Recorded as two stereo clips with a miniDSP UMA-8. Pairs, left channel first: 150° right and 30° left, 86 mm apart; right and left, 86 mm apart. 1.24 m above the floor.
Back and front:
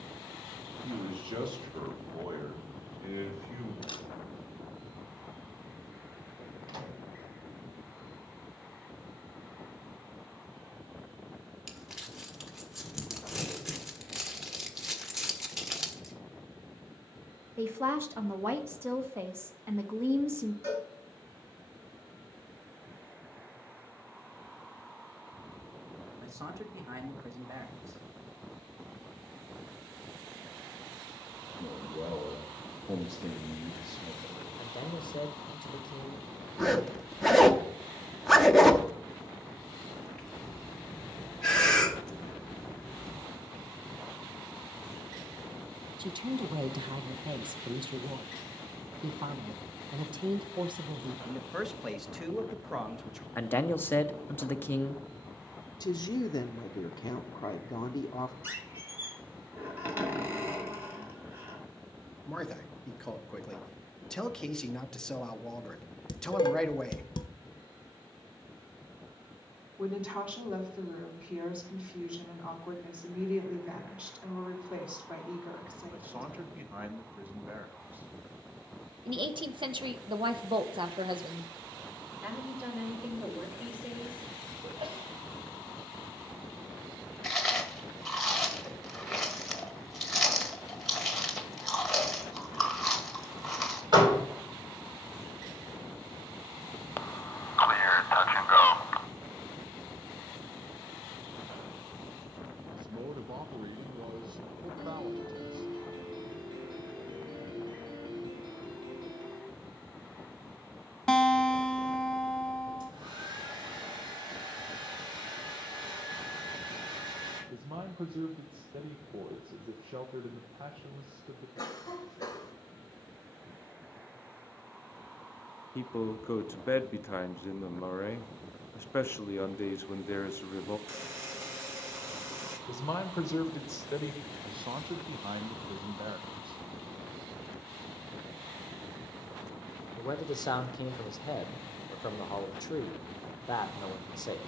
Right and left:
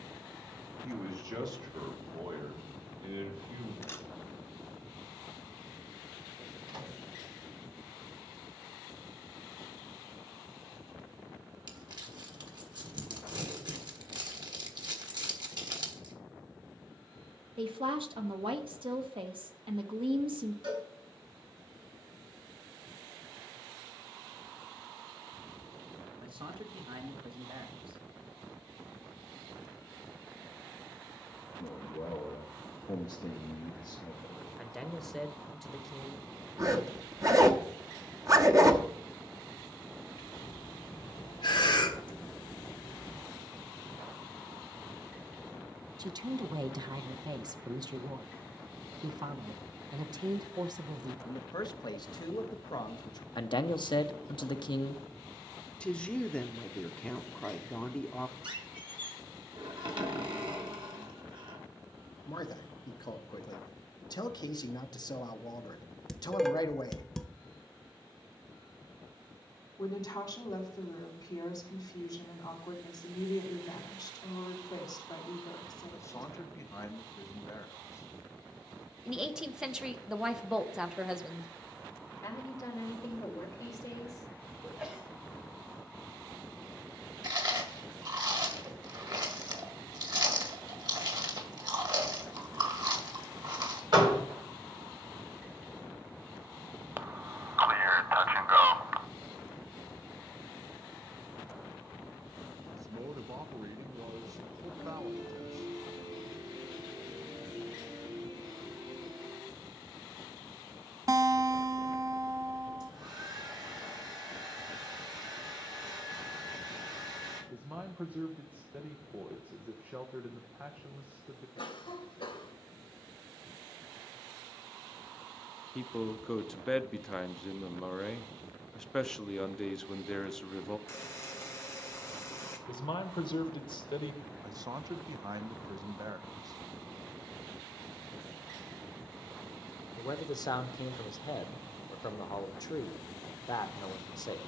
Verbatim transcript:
He was just her lawyer. If you... They flashed on the white, still face, and the gleam seemed... I sauntered behind the prison barracks. Oh, well, uh, homestaying needs. Ardelia said into the cave. She turned away to hide her face from Mister Ward. He followed and obtained forcible leave. In the first place, two of the prongs which... And Daniel said unto the king, "'Tis you then, my dear Count," cried Gondy off. "Martha," he called quickly, "tell Casey not to sell out Waldron. Tell him right away." When Natasha left the room, Pierre's confusion and awkwardness immediately vanished and were replaced by eager excitement. I sauntered behind the prison barracks. In the eighteenth century, the wife bolts after her husband. Haven't you done anything but work these days? Mode of operating was the ballot test. His mind preserved its steady poise as if sheltered in the passionless of the distance. People go to bed betimes in the Marais, especially on days when there is a revolt. His mind preserved its steady. I sauntered behind the prison barracks. Whether the sound came from his head or from the hollow tree, that no one could say.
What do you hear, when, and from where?
0.8 s a man speaking: 40° left, 2.0 m; by 3.7 s 90° left, 3 m
3.8 s a camera shutter: 145° right, 0.8 m
6.7 s a microwave: 65° left, 1.8 m
11.7 s crumpling: 115° left, 1.6 m
17.6 s a woman speaking: 95° left, 1.1 m
20.6 s a cowbell: 90° left, 3 m
26.2 s a man speaking: 85° left, 1.6 m
31.6 s a man speaking: 40° right, 1.8 m
34.6 s a man speaking: 175° right, 0.7 m
36.6 s a zipper: 120° left, 0.9 m
40.2 s breathing: 70° right, 2 m
46.0 s a woman speaking: 55° left, 0.7 m
51.2 s a man speaking: 55° right, 1.0 m
53.4 s a man speaking: 85° right, 0.7 m
55.8 s a woman speaking: 165° right, 0.6 m
58.4 s a squeak: 95° left, 2 m
62.3 s a man speaking: 70° right, 0.9 m
66.1 s dishes clattering: 175° right, 0.6 m
69.8 s a woman speaking: 45° right, 3 m
75.9 s a man speaking: 40° right, 1.3 m
79.0 s a woman speaking: 10° left, 0.9 m
82.2 s a woman speaking: 40° right, 3 m
84.6 s a sneeze: 10° left, 1.1 m
87.2 s chewing: 125° left, 1.7 m
93.9 s a door slam: 65° left, 3.5 m
97.0 s a man speaking: 150° left, 0.6 m
102.7 s a man speaking: 45° left, 0.7 m
104.8 s a piano: 55° left, 3 m
111.1 s a guitar: 130° left, 0.6 m
112.8 s a hair dryer: 55° left, 3 m
117.5 s a man speaking: 20° left, 0.8 m
121.6 s a cough: 105° right, 1.1 m
125.8 s a man speaking: 165° right, 0.5 m
130.9 s a buzzer: 30° right, 1.8 m
132.7 s a man speaking: 95° right, 1.1 m
134.4 s a man speaking: 50° left, 0.6 m
140.0 s a man speaking: 120° right, 0.7 m